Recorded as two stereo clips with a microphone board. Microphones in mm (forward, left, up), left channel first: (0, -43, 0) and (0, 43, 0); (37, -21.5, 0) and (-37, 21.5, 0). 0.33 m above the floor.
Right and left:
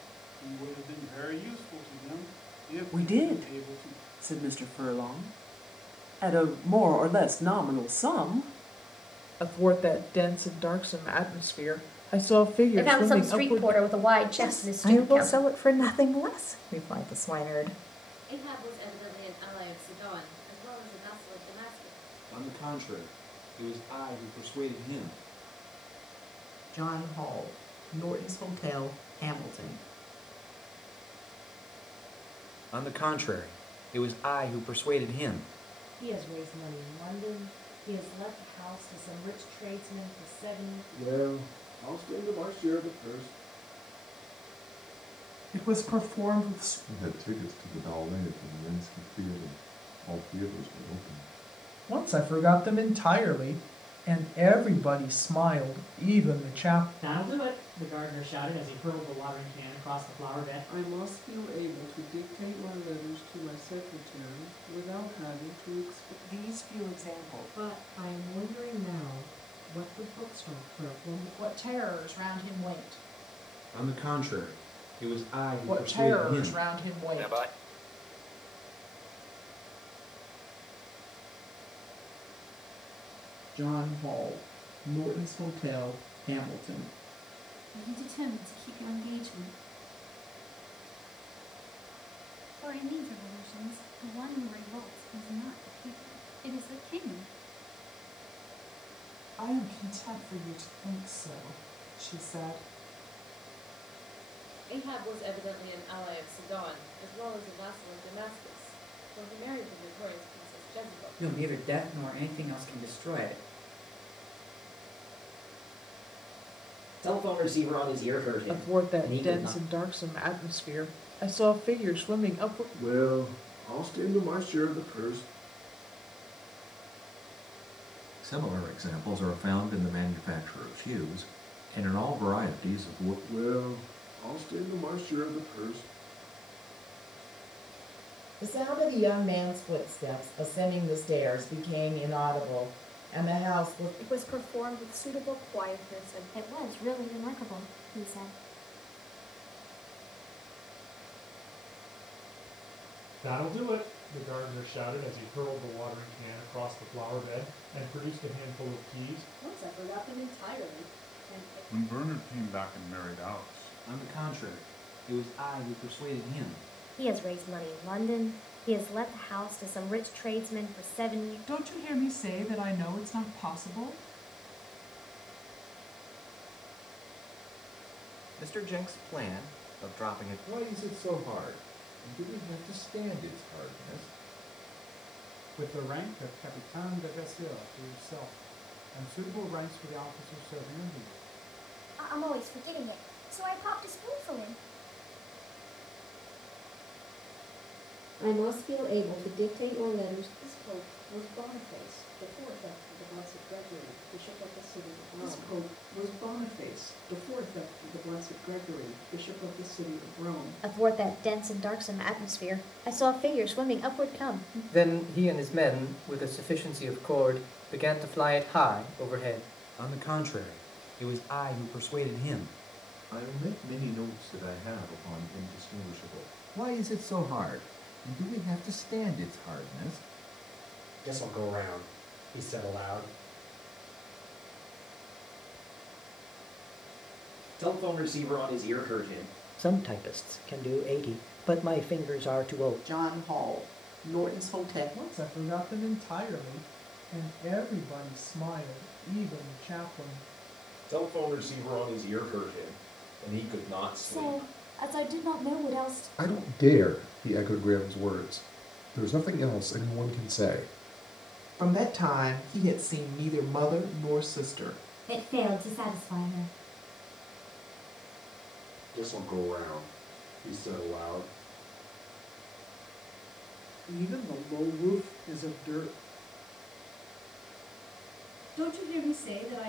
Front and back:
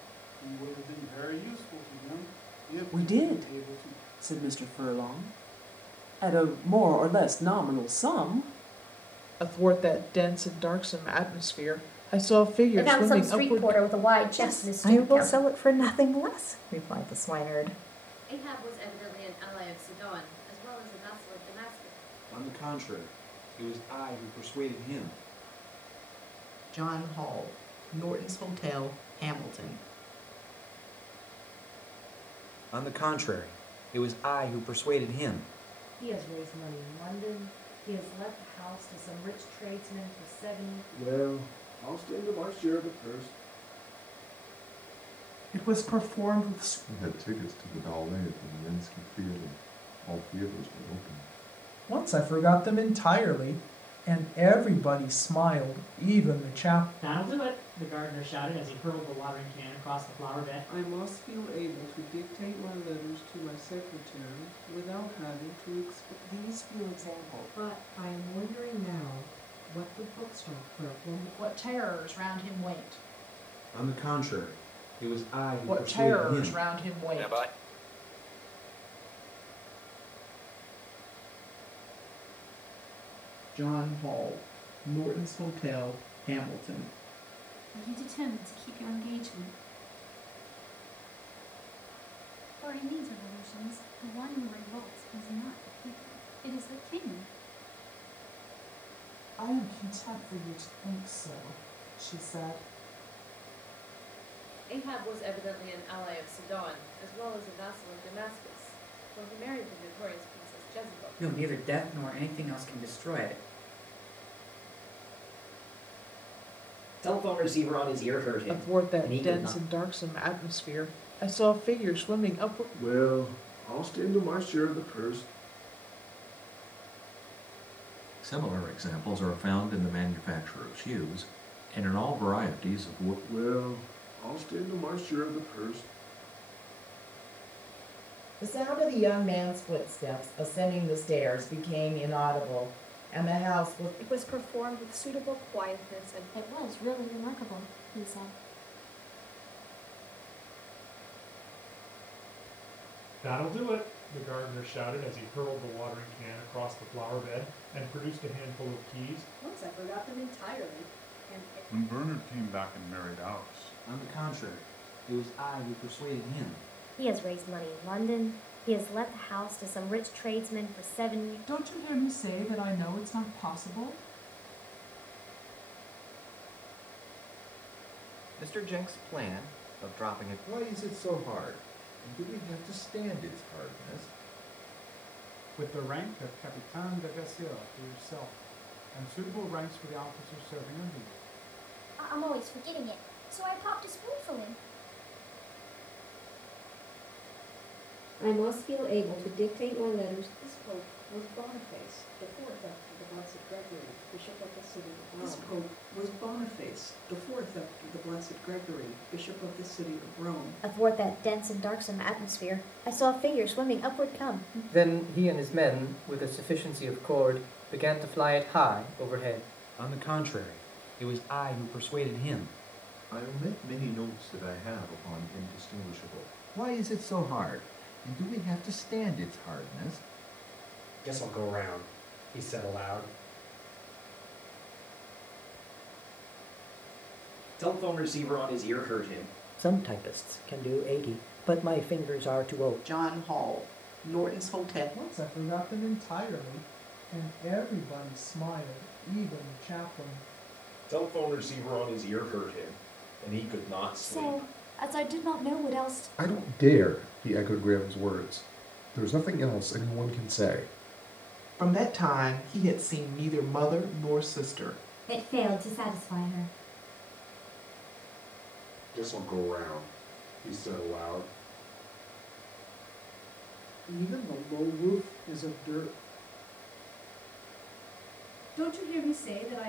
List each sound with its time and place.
0.4 s a man speaking: 15° right, 2 m
2.9 s a woman speaking: 150° left, 1.3 m
9.4 s a woman speaking: 100° right, 0.9 m
12.8 s a woman speaking: 10° left, 1.4 m
14.4 s a woman speaking: 60° right, 1.0 m
18.3 s a woman speaking: 60° left, 4 m
22.3 s a man speaking: 65° left, 5 m
26.7 s a woman speaking: 125° right, 1.6 m
32.7 s a man speaking: 40° right, 1.0 m
36.0 s a woman speaking: 75° left, 4.5 m
40.9 s a man speaking: 50° left, 5.5 m
45.5 s a woman speaking: 40° left, 2.5 m
46.9 s a man speaking: 55° left, 2.5 m
51.9 s a woman speaking: 20° left, 1.4 m
57.0 s a man speaking: 40° left, 3.5 m
60.7 s a woman speaking: 45° left, 4.5 m
66.2 s a woman speaking: straight behind, 1.6 m
67.5 s a woman speaking: 30° left, 4 m
71.4 s a woman speaking: 75° left, 3.5 m
73.7 s a man speaking: 30° left, 3.5 m
75.7 s a woman speaking: 95° left, 1.9 m
77.2 s a man speaking: 45° left, 0.9 m
83.5 s a woman speaking: 40° left, 6 m
87.7 s a woman speaking: 65° left, 3 m
92.6 s a woman speaking: 20° left, 2 m
99.4 s a woman speaking: 15° left, 3 m
104.7 s a woman speaking: 60° left, 6 m
111.2 s a man speaking: 60° left, 5 m
117.0 s a man speaking: 60° left, 6 m
118.5 s a woman speaking: 30° left, 1.1 m
122.7 s a man speaking: 50° left, 4 m
128.2 s a man speaking: 50° left, 3 m
133.2 s a man speaking: 65° left, 3.5 m
138.4 s a woman speaking: 40° left, 7 m
144.0 s a woman speaking: 135° right, 1.3 m
146.3 s a woman speaking: 25° right, 2 m
153.2 s a man speaking: 65° left, 5.5 m
159.4 s a woman speaking: 60° left, 6.5 m
161.7 s a man speaking: 140° right, 1.6 m
163.9 s a man speaking: 20° left, 2 m
167.0 s a woman speaking: 50° right, 1.1 m
171.5 s a woman speaking: 10° right, 2.5 m
178.4 s a man speaking: 160° right, 1.4 m
180.5 s a man speaking: 60° left, 5 m
185.6 s a man speaking: 75° left, 3 m
192.0 s a woman speaking: 135° left, 1.7 m
198.2 s a woman speaking: 40° left, 7 m
200.4 s a woman speaking: 40° left, 5.5 m
205.2 s a woman speaking: 60° left, 4.5 m
210.6 s a woman speaking: 15° left, 1.3 m
214.7 s a man speaking: 170° right, 1.5 m
219.8 s a man speaking: 80° right, 1.3 m
223.1 s a man speaking: 50° left, 3.5 m
226.6 s a man speaking: 45° left, 2.0 m
231.0 s a man speaking: 50° left, 7 m
237.6 s a man speaking: 65° left, 5 m
239.6 s a man speaking: 40° right, 0.8 m
242.8 s a woman speaking: 70° left, 2.5 m
244.9 s a woman speaking: 30° left, 2 m
250.9 s a man speaking: 45° left, 5.5 m
254.0 s a woman speaking: 60° left, 1.9 m
256.2 s a man speaking: 70° right, 1.5 m
261.6 s a woman speaking: 75° left, 3 m
265.1 s a woman speaking: 30° left, 4 m
268.9 s a man speaking: 60° left, 5 m
273.9 s a woman speaking: 30° right, 1.8 m
278.6 s a woman speaking: 35° left, 5 m